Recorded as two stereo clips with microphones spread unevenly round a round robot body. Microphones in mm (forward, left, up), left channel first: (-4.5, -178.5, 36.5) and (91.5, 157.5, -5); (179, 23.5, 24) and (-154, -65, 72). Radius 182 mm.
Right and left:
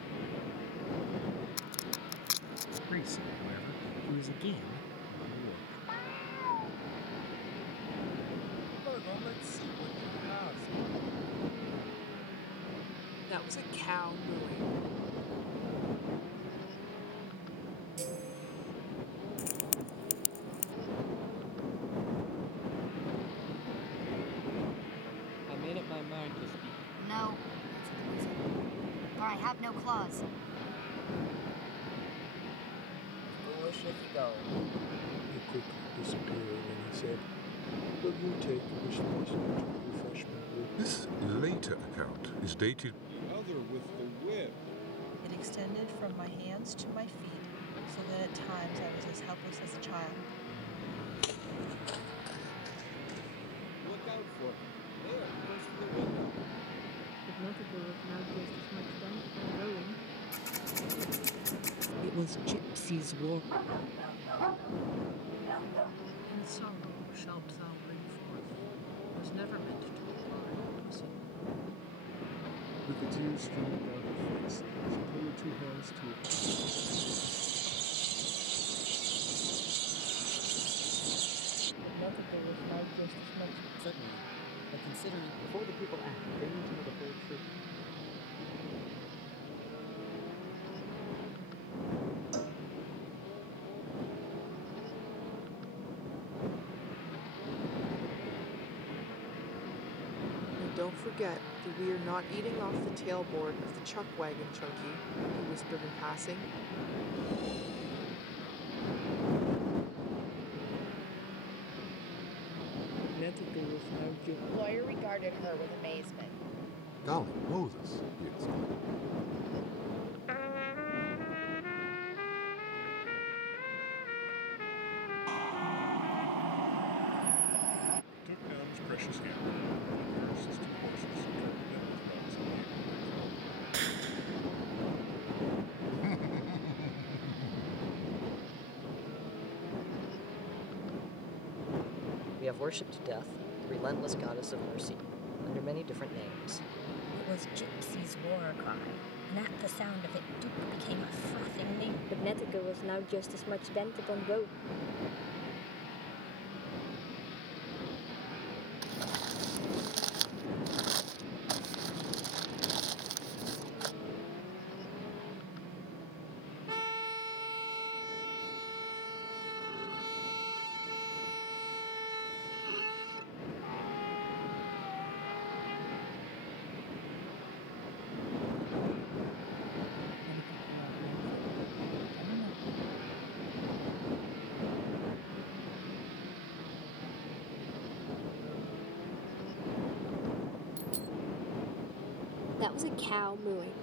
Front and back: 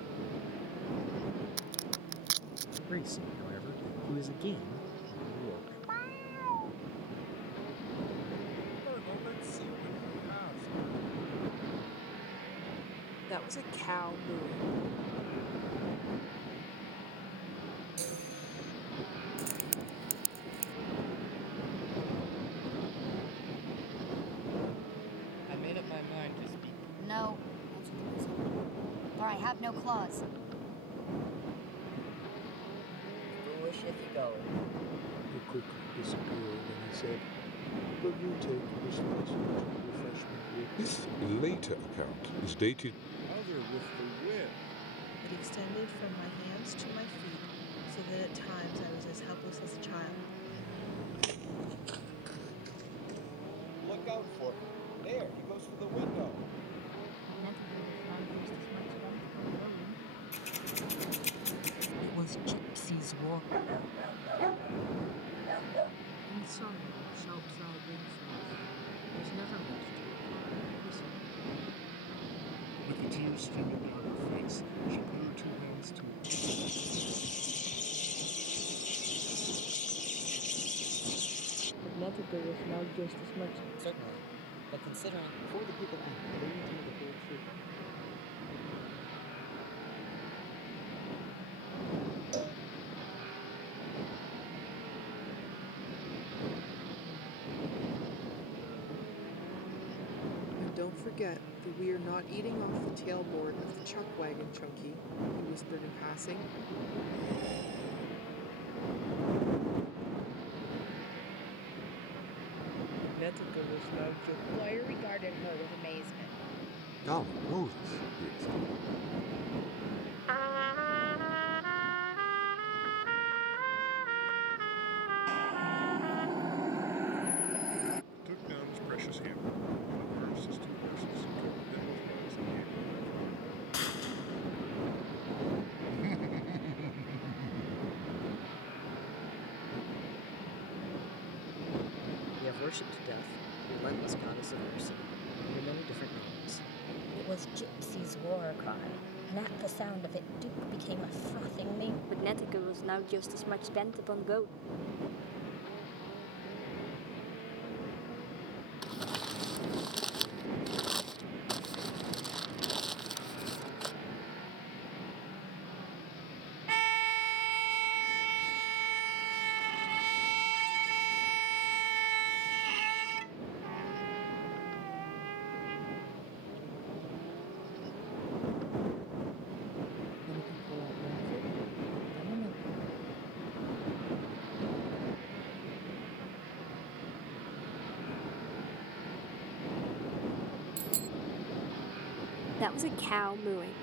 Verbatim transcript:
Pretty soon, however, he is again on the walk. Oh, let's see what he has. That was a cow mooing. No, for I have no claws. Foolish as you go. He quickly disappeared, and he said, "Will you take this nice refreshment with?" This later account is dated. Other with the whip. It extended from my hands to my feet, so that at times I was as helpless as a child. Look out for him. There, close to the window. It was Gypsy's walk. And so, shops now bring forth. He's never left. With the tears streaming down her face, she put her two hands to it. Ineffable was now just as much. Certainly, but considering before the people act, they need to know the whole truth. Don't forget that we are not eating off the tailboard of the chuck wagon, Chunky, he whispered in passing. Boyer regarded her with amazement. Oh, Moses, he exclaimed. Took down his precious hammer. We have worshipped Death, the relentless goddess of mercy, under many different names. It was Gypsy's war cry, and at the sound of it, Duke became a frothing name. But Netica was now just as much bent upon go. That was a cow mooing.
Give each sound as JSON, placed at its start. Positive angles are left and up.
{"t": 1.6, "sound": "a crack", "azimuth_deg": -160}
{"t": 2.9, "sound": "a man speaking", "azimuth_deg": -65}
{"t": 5.9, "sound": "a cat meowing", "azimuth_deg": -140}
{"t": 8.8, "sound": "a man speaking", "azimuth_deg": -45}
{"t": 13.3, "sound": "a woman speaking", "azimuth_deg": -60}
{"t": 18.0, "sound": "a chime", "azimuth_deg": 145}
{"t": 19.4, "sound": "a crack", "azimuth_deg": -100}
{"t": 25.5, "sound": "a man speaking", "azimuth_deg": 165}
{"t": 27.0, "sound": "a woman speaking", "azimuth_deg": 115}
{"t": 33.2, "sound": "a man speaking", "azimuth_deg": -95}
{"t": 35.3, "sound": "a man speaking", "azimuth_deg": -40}
{"t": 40.8, "sound": "a man speaking", "azimuth_deg": 70}
{"t": 43.1, "sound": "a man speaking", "azimuth_deg": 140}
{"t": 45.2, "sound": "a woman speaking", "azimuth_deg": 65}
{"t": 50.5, "sound": "footsteps", "azimuth_deg": 175}
{"t": 53.8, "sound": "a man speaking", "azimuth_deg": -170}
{"t": 57.2, "sound": "a woman speaking", "azimuth_deg": 160}
{"t": 60.3, "sound": "scissors", "azimuth_deg": -20}
{"t": 62.0, "sound": "a woman speaking", "azimuth_deg": 5}
{"t": 63.5, "sound": "a dog barking", "azimuth_deg": 130}
{"t": 66.2, "sound": "a woman speaking", "azimuth_deg": -85}
{"t": 72.8, "sound": "a man speaking", "azimuth_deg": 155}
{"t": 76.2, "sound": "a bird", "azimuth_deg": 85}
{"t": 81.8, "sound": "a woman speaking", "azimuth_deg": 105}
{"t": 83.8, "sound": "a man speaking", "azimuth_deg": -170}
{"t": 85.4, "sound": "a man speaking", "azimuth_deg": -10}
{"t": 92.3, "sound": "a cowbell", "azimuth_deg": 125}
{"t": 100.6, "sound": "a woman speaking", "azimuth_deg": -5}
{"t": 107.1, "sound": "a whoosh", "azimuth_deg": 180}
{"t": 113.0, "sound": "a woman speaking", "azimuth_deg": -170}
{"t": 114.5, "sound": "a woman speaking", "azimuth_deg": 85}
{"t": 117.0, "sound": "a man speaking", "azimuth_deg": -25}
{"t": 120.3, "sound": "a trumpet", "azimuth_deg": -175}
{"t": 125.3, "sound": "a siren", "azimuth_deg": 120}
{"t": 128.1, "sound": "a man speaking", "azimuth_deg": -135}
{"t": 133.7, "sound": "a gunshot", "azimuth_deg": 60}
{"t": 135.9, "sound": "laughter", "azimuth_deg": -100}
{"t": 142.4, "sound": "a man speaking", "azimuth_deg": -5}
{"t": 147.2, "sound": "a woman speaking", "azimuth_deg": -60}
{"t": 152.1, "sound": "a woman speaking", "azimuth_deg": 180}
{"t": 158.8, "sound": "crumpling", "azimuth_deg": 105}
{"t": 166.7, "sound": "a violin", "azimuth_deg": 155}
{"t": 173.6, "sound": "a trumpet", "azimuth_deg": -135}
{"t": 180.3, "sound": "a woman speaking", "azimuth_deg": 120}
{"t": 190.8, "sound": "a bicycle bell", "azimuth_deg": 150}
{"t": 192.6, "sound": "a woman speaking", "azimuth_deg": 100}